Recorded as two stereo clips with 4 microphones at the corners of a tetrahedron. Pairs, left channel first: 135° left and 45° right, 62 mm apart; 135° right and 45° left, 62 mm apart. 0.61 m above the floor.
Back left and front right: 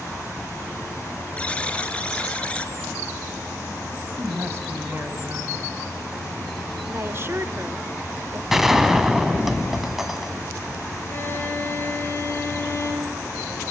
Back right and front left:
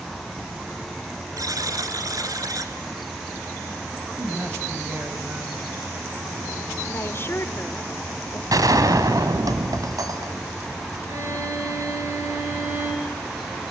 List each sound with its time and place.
1.4 s a buzzer: 60° left, 1.9 m
4.2 s a woman speaking: straight ahead, 4 m
6.9 s a woman speaking: 90° right, 1.9 m
8.5 s a gunshot: 35° left, 1.6 m
11.1 s a violin: 80° left, 5 m